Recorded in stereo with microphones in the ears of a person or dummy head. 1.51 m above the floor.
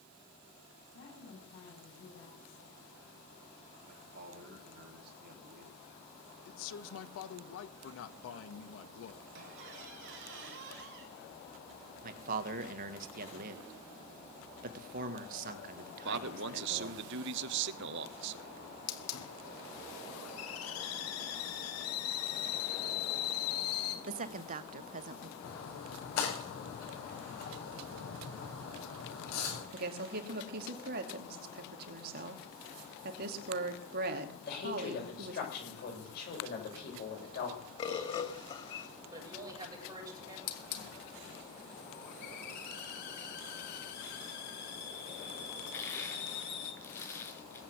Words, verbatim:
It serves my father right for not buying me my blood. My father in earnest yet lived, but the former sunk under the tides. Bob at once assumed the duties of signal officer. The second doctor presently. I guess I'll give him a piece of bread, said Missus Pepper to herself. At this word, bread. The hatred of instruction for the children of the people and the dog. But you only have the courage to get it.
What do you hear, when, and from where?
0.9 s a woman speaking: 85° left, 8.5 m
3.8 s a man speaking: 55° right (ahead or behind), 3.5 m
6.5 s a man speaking: 80° left, 1.5 m
9.3 s a squeak: 65° right (ahead or behind), 3 m
12.0 s a man speaking: 50° right (ahead or behind), 1.7 m
16.1 s a man speaking: 60° right (ahead or behind), 1.0 m
18.9 s a hiss: 80° left, 2.0 m
24.1 s a woman speaking: 40° right (ahead or behind), 1.0 m
25.4 s a splash: 75° left (ahead or behind), 8.5 m
29.7 s a woman speaking: 55° right (ahead or behind), 2.5 m
34.5 s a woman speaking: 55° left (ahead or behind), 7.5 m
37.8 s a bird: 35° left (ahead or behind), 2.5 m
39.1 s a man speaking: 20° right (ahead or behind), 8 m
40.5 s a hiss: 55° left (ahead or behind), 2.5 m
45.7 s crushing: 15° left (ahead or behind), 4 m